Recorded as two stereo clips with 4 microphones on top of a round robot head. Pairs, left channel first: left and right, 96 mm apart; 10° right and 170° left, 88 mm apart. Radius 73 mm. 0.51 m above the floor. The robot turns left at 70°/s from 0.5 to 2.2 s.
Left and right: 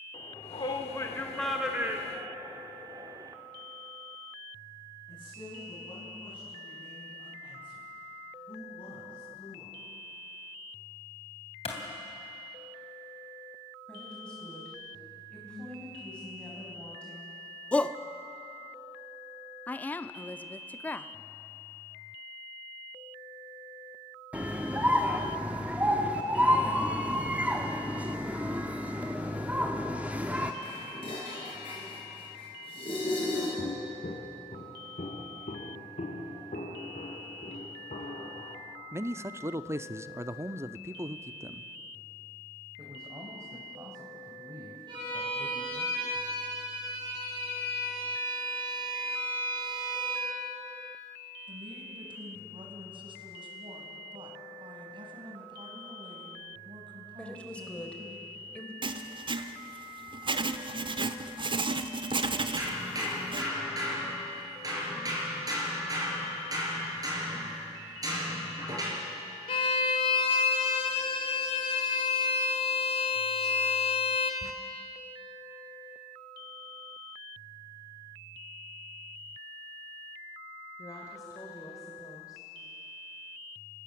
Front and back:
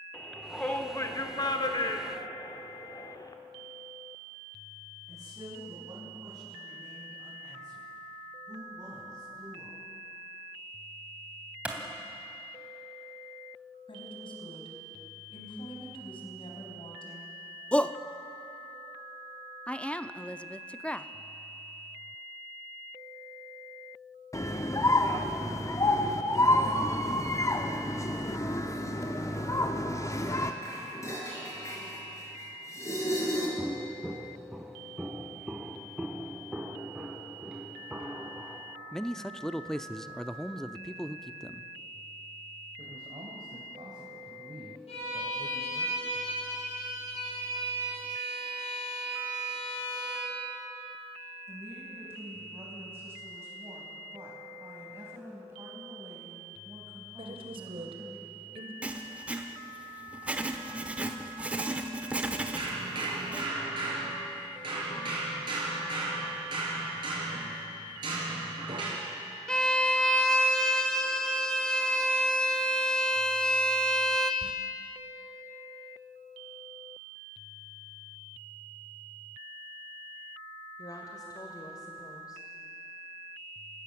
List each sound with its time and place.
0.1 s a shout: 70° left, 1.8 m; by 3.4 s 45° right, 1.8 m
5.1 s a man speaking: 120° left, 6 m
11.7 s a clap: 95° left, 3.5 m
13.9 s a woman speaking: 10° left, 5 m
17.7 s a shout: 35° left, 0.6 m
19.7 s a woman speaking: 45° left, 0.7 m
24.3 s a scream: 25° right, 0.9 m
30.6 s dishes clattering: 45° left, 5.5 m
33.6 s footsteps: 80° left, 1.9 m; by 38.6 s 90° left, 4.5 m
38.9 s a man speaking: 85° right, 0.7 m
42.8 s a man speaking: 145° right, 2.5 m
44.9 s a violin: 35° right, 8 m
51.5 s a woman speaking: 120° right, 4.5 m
57.2 s a woman speaking: 165° left, 3 m
58.8 s writing: 115° right, 0.9 m
62.6 s hammering: 140° right, 5 m
69.5 s a violin: 70° left, 1.6 m
74.4 s a squeak: 150° left, 1.2 m
80.8 s a woman speaking: 35° left, 1.9 m